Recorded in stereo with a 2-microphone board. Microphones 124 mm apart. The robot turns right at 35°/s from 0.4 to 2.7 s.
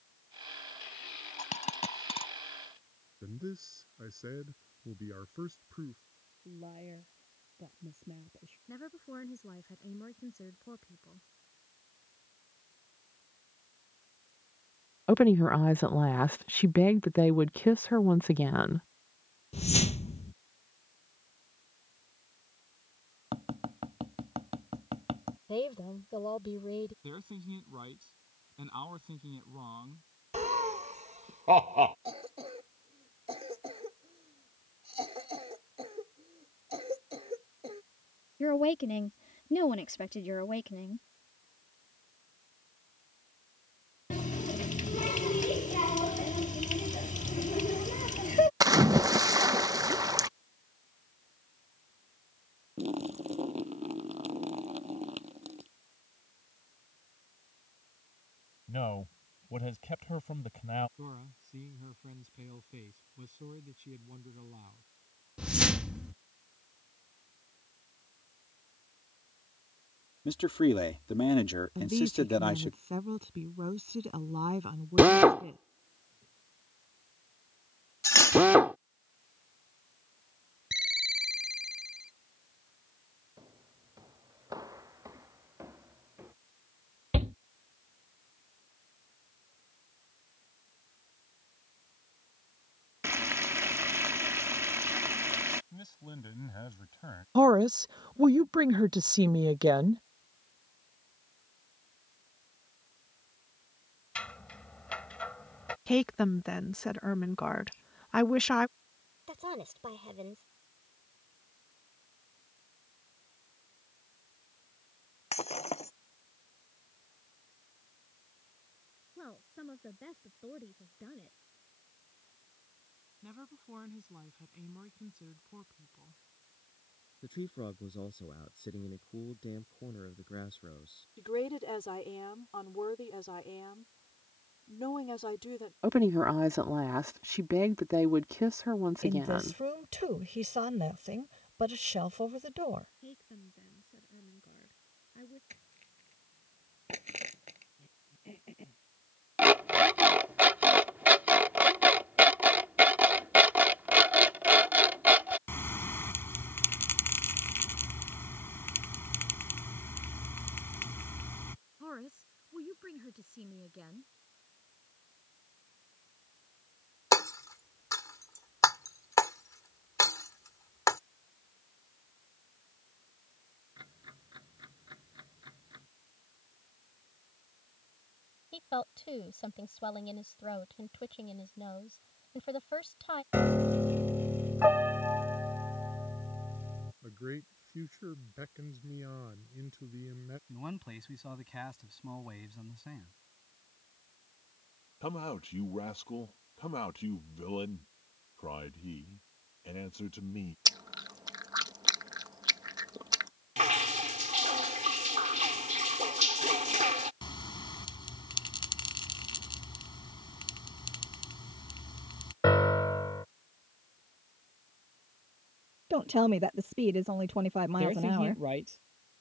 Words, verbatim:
Then this, I said, will be our first proof. Liar. But Miss Mappish. Never before in his life had Amory considered poor people. Opening her eyes at last, she begged that they would kiss her once again. Save them, they'll all be raid. They're thinking it right, and our thinking it wrong. Your awakening. No one expected your awakening. No. What has kept her from the canal? Dora, seeing her friend's pale face, was sorry that she had wondered aloud. Mister Freeley, the manager, insisted that I should several to be roasted alive on wood spit. Miss Linden has returned. Horace, will you bring her to see me again? Take them then, said Ermengarde. I wish I... That's honest, by heavens. Well, some of the best authorities have done it. Never before in his life had Amory considered poor people. The tree frog was also out, sitting in a cool, damp corner of the grass rose. Degraded as I am, unworthy as I am, knowing as I do that... Opening her eyes at last, she begged that they would kiss her once again. In this room, too, he saw nothing but a shelf over the door. Take them, then, said Ermengarde. I would... Horace, will you bring her to see me again? He felt, too, something swelling in his throat and twitching in his nose, and for the first time... A great future beckons me on into the immense... In one place we saw the cast of small waves on the sand. Come out, you rascal! Come out, you villain! Cried he, in answer to me. Don't tell me that the speed is only twenty-five miles an hour. They're thinking it right,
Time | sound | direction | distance
1.4 | a dropped coin | 80° left | ?
3.2 | a man speaking | 30° right (ahead or behind) | ?
6.5 | a woman speaking | 60° right (ahead or behind) | ?
8.7 | a woman speaking | 25° left (ahead or behind) | ?
15.1 | a woman speaking | 15° left (ahead or behind) | ?
19.5 | a whoosh | 60° left (ahead or behind) | ?
23.3 | tapping | 60° right (ahead or behind) | ?
25.5 | a woman speaking | 40° left (ahead or behind) | ?
27.0 | a man speaking | 40° right (ahead or behind) | ?
30.3 | laughter | 65° right (ahead or behind) | ?
32.0 | a cough | 50° right (ahead or behind) | ?
38.4 | a woman speaking | 80° left | ?
44.1 | a running tap | 85° left | ?
48.6 | a splash | 30° right (ahead or behind) | ?
52.8 | a splash | 65° right (ahead or behind) | ?
58.7 | a man speaking | 85° left | ?
61.0 | a man speaking | 75° right (ahead or behind) | ?
65.4 | a whoosh | 10° right (ahead or behind) | ?
70.2 | a man speaking | 45° left (ahead or behind) | ?
71.8 | a woman speaking | 60° right (ahead or behind) | ?
75.0 | a drill | 15° right (ahead or behind) | ?
78.0 | cutlery clinking | 25° left (ahead or behind) | ?
80.7 | a ringtone | 5° right (ahead or behind) | ?
83.4 | footsteps | 35° right (ahead or behind) | ?
87.1 | a shout | 65° right (ahead or behind) | ?
93.0 | frying | 20° right (ahead or behind) | ?
95.7 | a man speaking | 35° left (ahead or behind) | ?
97.3 | a woman speaking | 35° right (ahead or behind) | ?
104.2 | scissors | 10° left (ahead or behind) | ?
105.9 | a woman speaking | 5° left (ahead or behind) | ?
107.7 | dripping | 10° left (ahead or behind) | ?
109.3 | a woman speaking | 55° right (ahead or behind) | ?
115.3 | breaking glass | 60° left (ahead or behind) | ?
119.2 | a woman speaking | 5° left (ahead or behind) | ?
123.2 | a woman speaking | 5° right (ahead or behind) | ?
127.2 | a man speaking | 40° left (ahead or behind) | ?
131.2 | a woman speaking | 45° left (ahead or behind) | ?
135.8 | a woman speaking | 25° right (ahead or behind) | ?
139.0 | a woman speaking | 75° right (ahead or behind) | ?
143.0 | a woman speaking | 80° left | ?
145.5 | crushing | 70° right (ahead or behind) | ?
147.8 | throat clearing | 70° left (ahead or behind) | ?
149.4 | an alarm clock | 15° right (ahead or behind) | ?
155.5 | a bell | 20° left (ahead or behind) | ?
161.8 | a woman speaking | 10° right (ahead or behind) | ?
167.1 | hammering | 25° left (ahead or behind) | ?
173.8 | ticking | 35° right (ahead or behind) | ?
178.5 | a woman speaking | 50° left (ahead or behind) | ?
183.3 | a piano | 15° right (ahead or behind) | ?
187.0 | a man speaking | 25° right (ahead or behind) | ?
190.5 | a man speaking | 5° right (ahead or behind) | ?
195.0 | a man speaking | 50° left (ahead or behind) | ?
200.7 | chewing | 30° right (ahead or behind) | ?
203.6 | dripping | 75° right (ahead or behind) | ?
207.2 | a bell | 40° left (ahead or behind) | ?
212.4 | a piano | 35° left (ahead or behind) | ?
215.9 | a woman speaking | 60° right (ahead or behind) | ?
217.8 | a man speaking | 60° right (ahead or behind) | ?